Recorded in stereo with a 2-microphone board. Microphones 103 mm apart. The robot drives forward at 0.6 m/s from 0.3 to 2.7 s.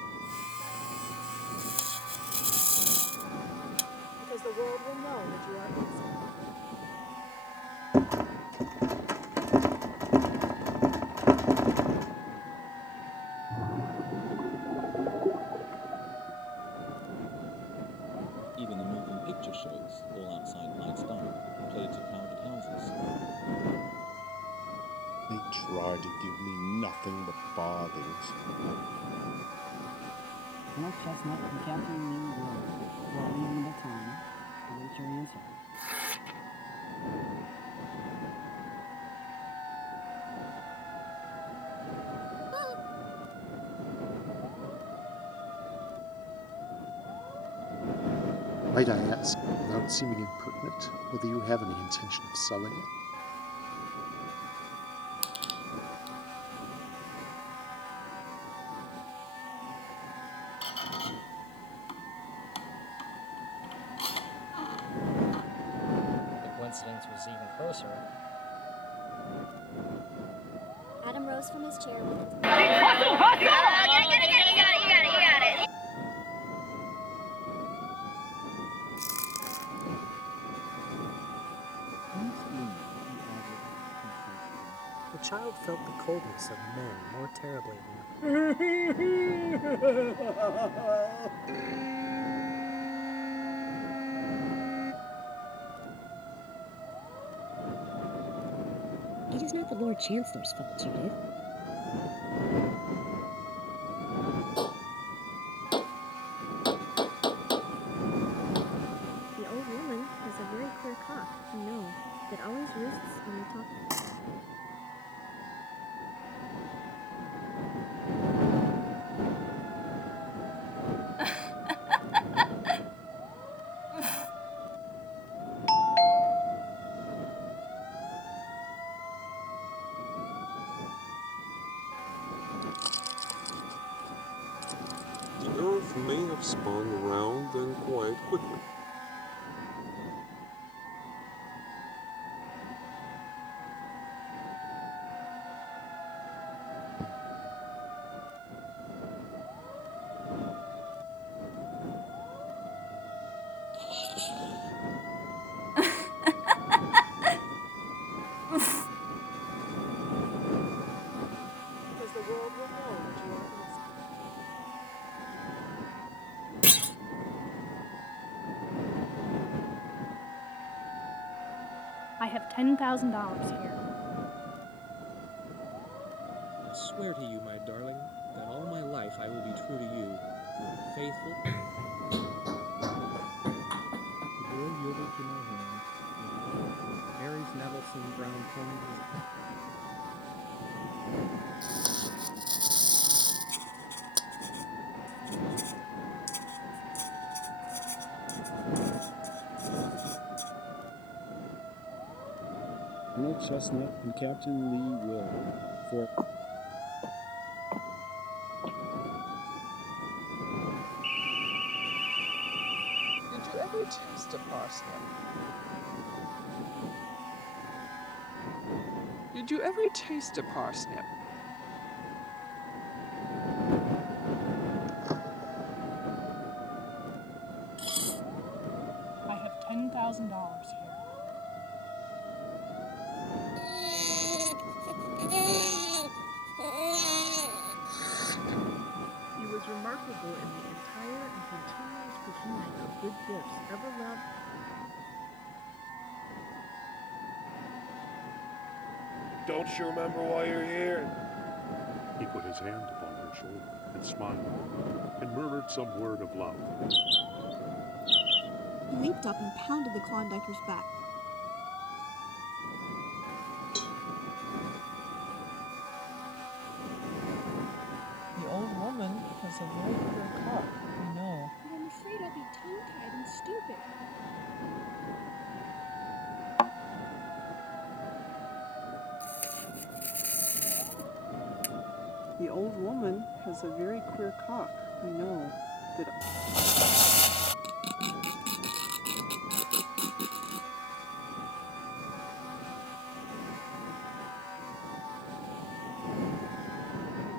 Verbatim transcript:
Because the world will know that you are innocent. Even the moving picture shows, all outside lights dark, played to crowded houses. They try to give me nothing but farthings. Colonel Chestnut and Captain Lee Wood will leave the baton to wait your answer. Might I ask, without seeming impertinent, whether you have any intention of selling it? The coincidence was even closer. Adam rose from his chair with his... Hustle! Hustle! You got it, you got it, you got it, you got it, you got it! The child felt the coldness of men more terribly than It is not the Lord Chancellor's fault, Judith. The old woman has a very clear cock, I know, that always roosts on the top. The earth may have spun around then quite quickly. Because the world will know that you are innocent. I have ten thousand dollars here. I swear to you, my darling, that all my life I will be true to you, faithful. The boy yielded to my hand. Mary's Nettleson brown pony. Colonel Chestnut and Captain Lee Wood for... Did you ever taste a parsnip? Did you ever taste a parsnip? I have ten thousand dollars here. Remarkable in the entire and continuous profusion of good gifts ever loved. Don't you remember why you're here? He put his hand upon her shoulder and smiled and murmured some word of love. He leaped up and pounded the Klondiker's back. Has a very clear cock, you know. But I'm afraid I'll be tongue-tied and stupid. The old woman has a very queer cock, I know. That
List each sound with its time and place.
1.6 s tape being pulled: 70° right (ahead or behind); by 3.9 s 75° right (ahead or behind)
4.2 s a woman speaking: 40° left (ahead or behind)
7.9 s a rattle: 30° right (ahead or behind)
13.5 s a splash: 40° right (ahead or behind)
18.6 s a man speaking: 70° left (ahead or behind)
25.3 s a man speaking: 50° left (ahead or behind)
30.8 s a man speaking: 15° left (ahead or behind)
35.7 s tearing paper: 15° right (ahead or behind)
42.5 s a squeak: 55° right (ahead or behind)
48.7 s a man speaking: 40° left (ahead or behind)
55.2 s crushing: 70° right (ahead or behind)
60.6 s a squeak: 85° left
66.4 s a man speaking: 70° left (ahead or behind)
71.0 s a woman speaking: 55° right (ahead or behind)
72.4 s a shout: 15° right (ahead or behind)
79.0 s a crack: 30° left (ahead or behind)
82.1 s a man speaking: 25° right (ahead or behind)
85.1 s a man speaking: 30° right (ahead or behind)
88.2 s laughter: 20° left (ahead or behind)
91.5 s a violin: 35° right (ahead or behind)
99.3 s a woman speaking: 85° right
104.6 s a gunshot: 50° left (ahead or behind)
109.4 s a woman speaking: 20° left (ahead or behind)
113.9 s a gunshot: 30° right (ahead or behind)
121.2 s a giggle: 10° right (ahead or behind)
125.7 s a doorbell: 25° left (ahead or behind)
132.6 s a pop: 25° left (ahead or behind)
135.4 s a man speaking: 55° right (ahead or behind)
147.0 s an explosion: 50° right (ahead or behind)
153.7 s a sneeze: 75° right (ahead or behind)
155.8 s a giggle: 20° right (ahead or behind)
161.9 s a woman speaking: 60° left (ahead or behind)
166.6 s a clunk: 15° right (ahead or behind)
172.2 s a woman speaking: 15° left (ahead or behind)
176.7 s a man speaking: 65° right (ahead or behind)
181.4 s running footsteps: 15° right (ahead or behind); by 184.3 s 40° right (ahead or behind)
184.4 s a man speaking: 85° right
187.2 s a man speaking: 25° right (ahead or behind)
189.1 s a whoosh: 45° right (ahead or behind)
191.6 s tape being pulled: 50° right (ahead or behind)
193.5 s writing: 25° left (ahead or behind)
203.2 s a man speaking: 50° left (ahead or behind)
206.2 s footsteps: 70° right (ahead or behind); by 208.8 s 80° right
211.0 s an alarm: 5° left (ahead or behind)
213.3 s a woman speaking: 45° right (ahead or behind)
219.3 s a woman speaking: centre (ahead or behind)
224.9 s a drawer: 30° right (ahead or behind)
227.8 s dishes clattering: 65° right (ahead or behind)
229.3 s a woman speaking: 75° right (ahead or behind)
233.6 s a baby crying: 80° right
237.8 s tearing paper: 40° left (ahead or behind)
239.4 s a woman speaking: 10° right (ahead or behind)
249.5 s a man speaking: 10° left (ahead or behind)
252.2 s a man speaking: 15° right (ahead or behind)
256.9 s a bird: 75° left (ahead or behind)
258.9 s a woman speaking: 65° right (ahead or behind)
263.8 s a cowbell: 65° left (ahead or behind)
268.4 s a woman speaking: 70° right (ahead or behind)
271.6 s a woman speaking: 65° right (ahead or behind)
276.6 s a thud: 70° left (ahead or behind)
279.2 s tape being pulled: 20° left (ahead or behind)
282.4 s a woman speaking: 25° left (ahead or behind)
286.2 s crumpling: 80° left
287.6 s tearing paper: 65° right (ahead or behind)